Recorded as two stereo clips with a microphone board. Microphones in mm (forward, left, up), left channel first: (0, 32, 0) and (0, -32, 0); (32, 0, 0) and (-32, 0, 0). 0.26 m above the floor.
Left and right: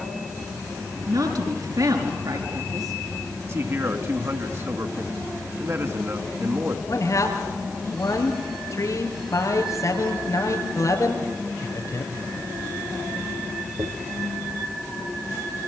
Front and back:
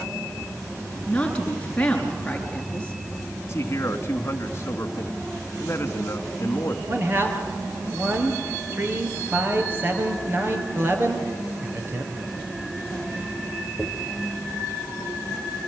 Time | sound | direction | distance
1.1 | a woman speaking | 70° right | 5 m
3.5 | a man speaking | 45° right | 2 m
6.9 | a man speaking | 125° left | 4.5 m
13.8 | a dropped coin | 115° right | 3.5 m